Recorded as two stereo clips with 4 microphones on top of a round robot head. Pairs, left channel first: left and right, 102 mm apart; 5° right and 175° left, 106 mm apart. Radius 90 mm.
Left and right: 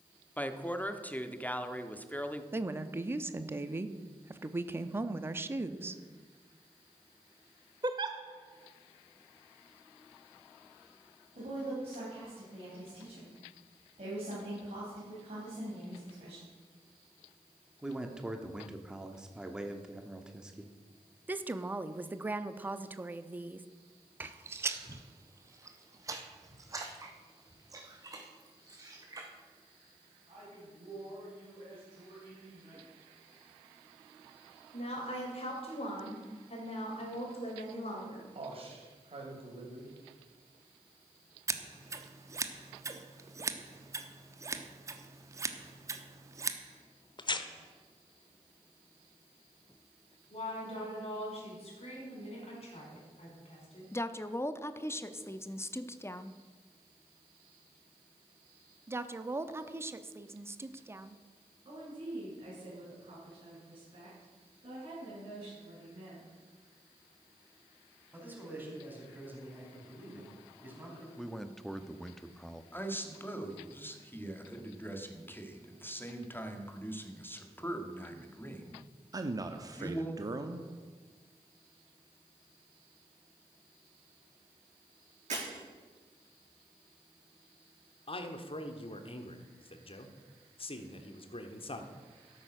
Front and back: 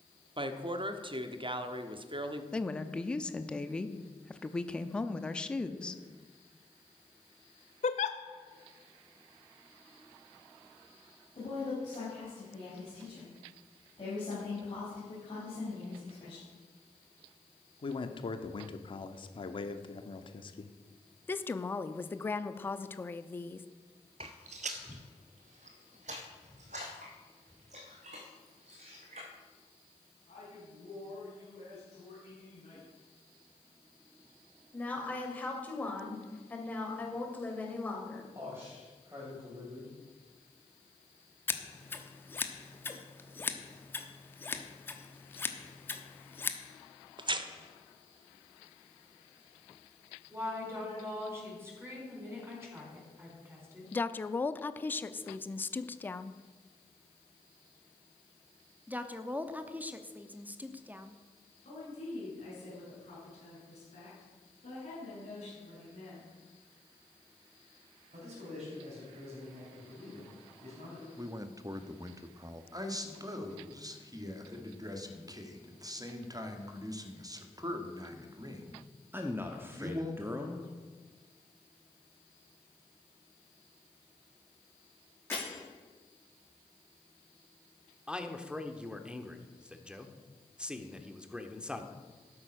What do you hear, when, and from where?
0.4 s a woman speaking: 160° left, 1.1 m
2.5 s a woman speaking: 70° right, 0.7 m
7.8 s a giggle: 30° right, 0.6 m
11.3 s a woman speaking: 55° right, 4.5 m
17.8 s a man speaking: 10° right, 1.1 m
21.3 s a woman speaking: 40° right, 0.6 m
24.2 s footsteps: 150° right, 0.6 m; by 29.3 s 145° right, 3.5 m
30.3 s a man speaking: 35° right, 5 m
34.7 s a woman speaking: 70° left, 3.5 m
38.4 s a man speaking: 110° right, 4.5 m
41.5 s scissors: 55° right, 1.1 m
47.2 s tearing paper: 135° left, 0.9 m
50.3 s a woman speaking: 110° left, 5 m
53.9 s a woman speaking: 55° left, 0.6 m
58.9 s a woman speaking: 125° right, 0.8 m
61.6 s a woman speaking: 35° right, 7 m
68.1 s a man speaking: 160° right, 4.5 m
71.2 s a man speaking: 175° left, 0.9 m
72.7 s a man speaking: 150° left, 1.6 m
79.1 s a man speaking: 120° right, 0.8 m
85.3 s breaking glass: 75° right, 7 m
88.1 s a man speaking: 95° left, 1.3 m